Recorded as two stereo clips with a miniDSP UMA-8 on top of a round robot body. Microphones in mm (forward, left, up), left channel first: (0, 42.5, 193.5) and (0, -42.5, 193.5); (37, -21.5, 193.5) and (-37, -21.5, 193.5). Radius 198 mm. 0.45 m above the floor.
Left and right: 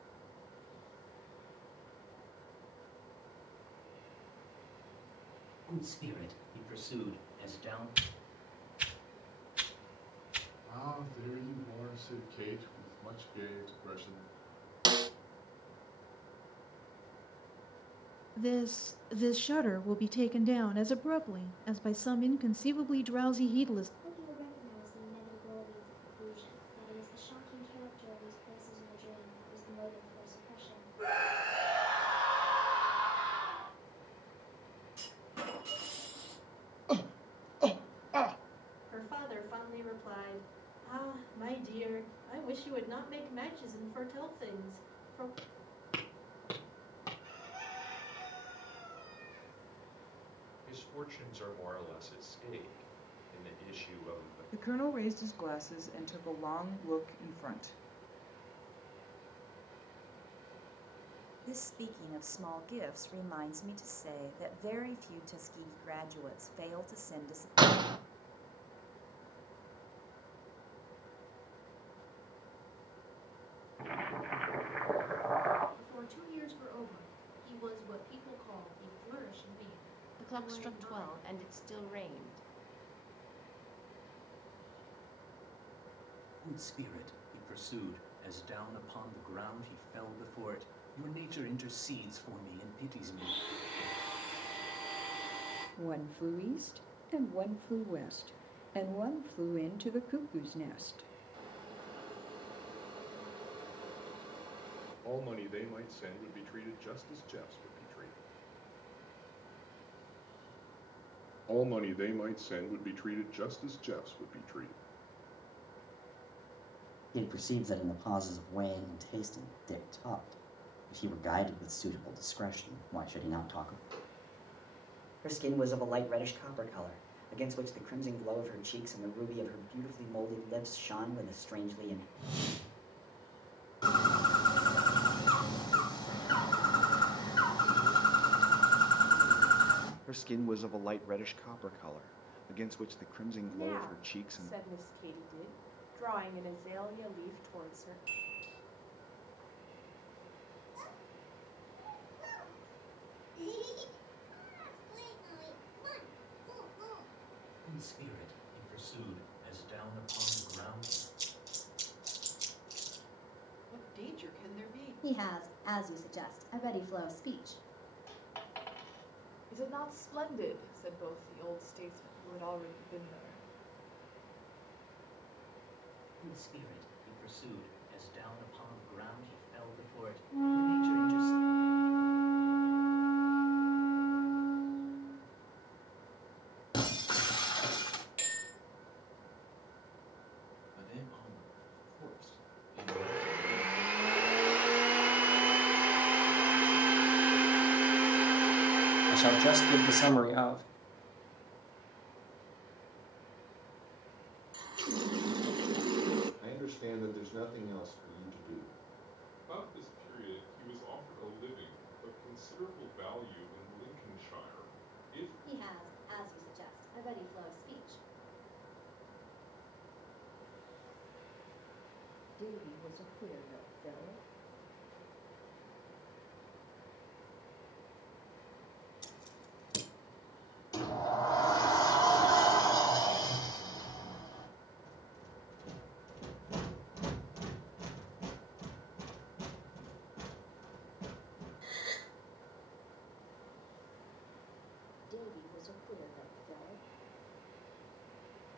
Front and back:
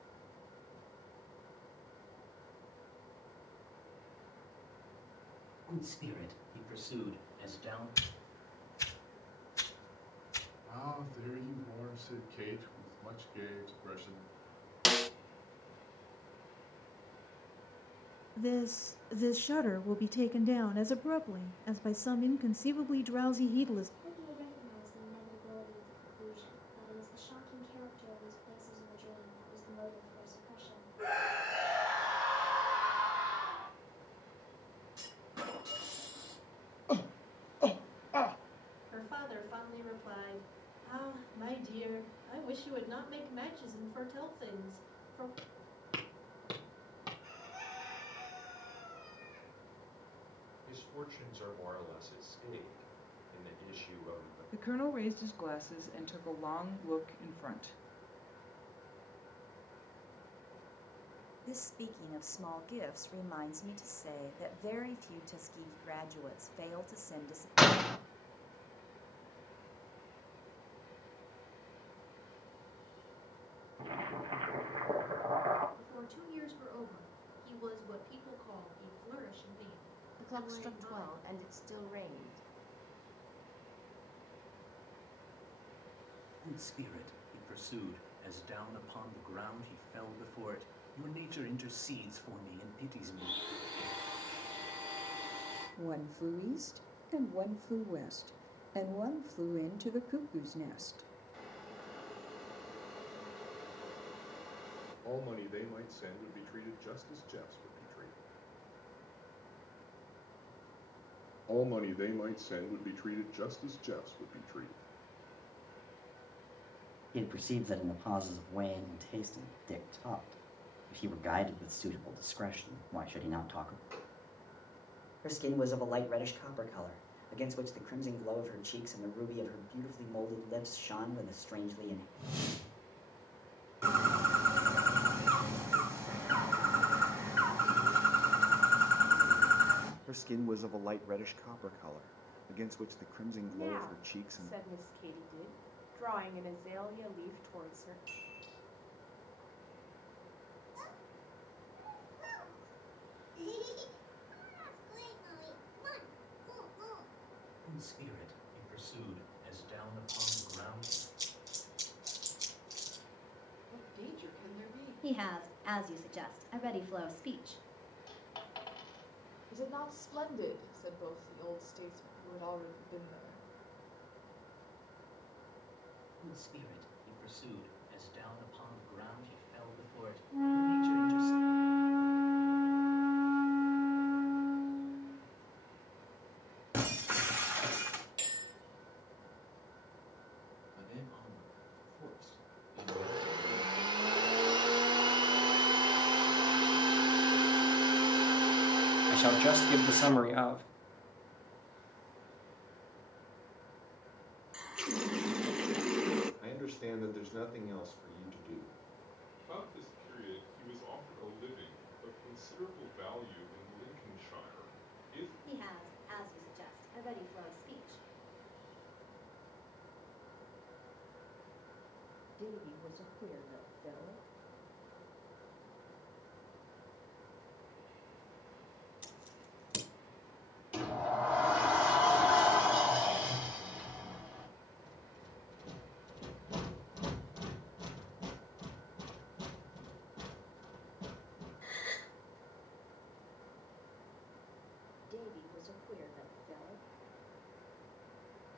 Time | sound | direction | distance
5.7 | a man speaking | 120° right | 4.5 m
8.0 | a whoosh | 20° right | 1.2 m
10.7 | a man speaking | 125° right | 3 m
14.8 | a snare drum | 90° right | 0.6 m
18.4 | a woman speaking | 25° left | 0.8 m
24.0 | a woman speaking | 125° right | 4 m
31.0 | a scream | 130° right | 4 m
35.0 | a clunk | 150° right | 5 m
36.9 | a shout | 20° right | 0.7 m
38.9 | a woman speaking | 155° right | 4.5 m
45.4 | footsteps | straight behind | 1.8 m
47.2 | a bird | 130° right | 3.5 m
50.7 | a man speaking | straight behind | 3 m
54.5 | a woman speaking | 55° left | 0.9 m
61.5 | a woman speaking | 40° right | 1.0 m
67.6 | a door slam | 95° right | 1.0 m
73.8 | boiling | 175° right | 0.8 m
75.8 | a woman speaking | 150° right | 5.5 m
80.2 | a woman speaking | 165° left | 1.3 m
86.4 | a man speaking | 135° right | 1.4 m
93.2 | a blender | 165° right | 3 m
95.8 | a woman speaking | 155° right | 1.0 m
101.3 | boiling | 95° right | 2.5 m
105.0 | a man speaking | 15° left | 1.5 m
111.5 | a man speaking | 15° left | 1.1 m
117.1 | a man speaking | 120° left | 1.4 m
123.9 | a gunshot | 120° right | 2 m
125.2 | a man speaking | 40° right | 1.7 m
132.2 | a whoosh | 120° right | 4 m
133.8 | a bird | 125° left | 1.3 m
140.1 | a man speaking | 160° left | 0.8 m
143.5 | a woman speaking | 135° right | 1.7 m
148.1 | a chime | 160° right | 4.5 m
150.8 | a child speaking | 130° right | 5 m
157.6 | a man speaking | 140° right | 5.5 m
160.1 | chewing | 140° right | 2.5 m
163.7 | a woman speaking | 175° left | 2.5 m
165.0 | a woman speaking | 110° left | 1.3 m
168.1 | a dropped coin | 25° left | 0.9 m
169.5 | a woman speaking | 20° left | 1.2 m
176.2 | a man speaking | 155° right | 4 m
180.3 | a flute | 115° left | 1.8 m
186.7 | breaking glass | 120° left | 1.2 m
188.2 | a bell | 160° right | 3 m
190.8 | a man speaking | 145° right | 5.5 m
192.8 | a blender | 160° right | 0.7 m
199.1 | a man speaking | 70° left | 1.3 m
204.5 | a running tap | 100° right | 0.6 m
206.4 | a man speaking | 90° right | 2 m
209.5 | a man speaking | 135° right | 2.5 m
215.4 | a woman speaking | 120° right | 3 m
222.4 | a woman speaking | 135° left | 1.1 m
229.0 | scissors | 115° left | 2.5 m
230.7 | a sliding door | 115° left | 1.9 m
234.8 | a rattle | 150° right | 4 m
241.6 | a gasp | 70° right | 1.0 m
245.1 | a woman speaking | 120° left | 2 m